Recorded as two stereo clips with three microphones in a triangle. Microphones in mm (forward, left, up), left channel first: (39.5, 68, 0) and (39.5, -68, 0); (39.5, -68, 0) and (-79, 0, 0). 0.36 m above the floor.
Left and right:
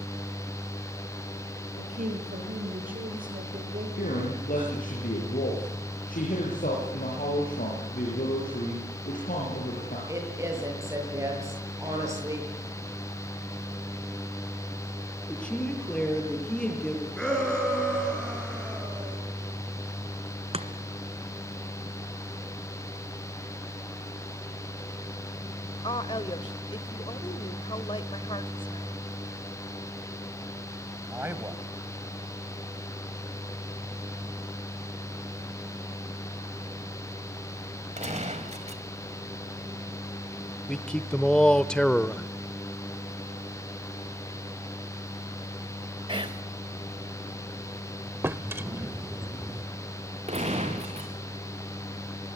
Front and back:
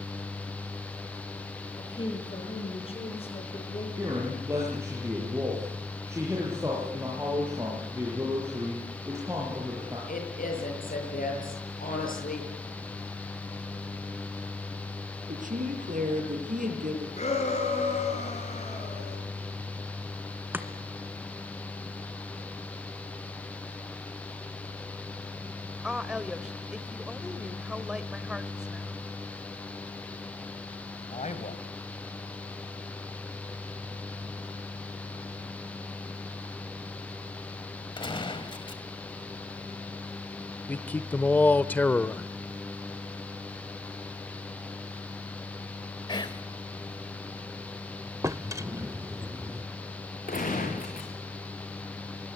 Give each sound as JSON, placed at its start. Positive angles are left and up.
{"t": 1.8, "sound": "a woman speaking", "azimuth_deg": -80, "distance_m": 10.0}
{"t": 4.0, "sound": "a man speaking", "azimuth_deg": 80, "distance_m": 7.0}
{"t": 10.1, "sound": "a woman speaking", "azimuth_deg": -20, "distance_m": 8.0}
{"t": 15.3, "sound": "a woman speaking", "azimuth_deg": 175, "distance_m": 8.0}
{"t": 17.2, "sound": "a shout", "azimuth_deg": 5, "distance_m": 5.5}
{"t": 20.5, "sound": "chopping", "azimuth_deg": -130, "distance_m": 1.8}
{"t": 25.8, "sound": "a woman speaking", "azimuth_deg": 70, "distance_m": 1.3}
{"t": 31.1, "sound": "a man speaking", "azimuth_deg": -20, "distance_m": 2.5}
{"t": 38.0, "sound": "a gunshot", "azimuth_deg": -75, "distance_m": 2.0}
{"t": 40.7, "sound": "a man speaking", "azimuth_deg": 20, "distance_m": 0.8}
{"t": 46.1, "sound": "whispering", "azimuth_deg": -70, "distance_m": 1.8}
{"t": 48.2, "sound": "a drawer", "azimuth_deg": -155, "distance_m": 0.6}
{"t": 50.3, "sound": "a gunshot", "azimuth_deg": -45, "distance_m": 5.5}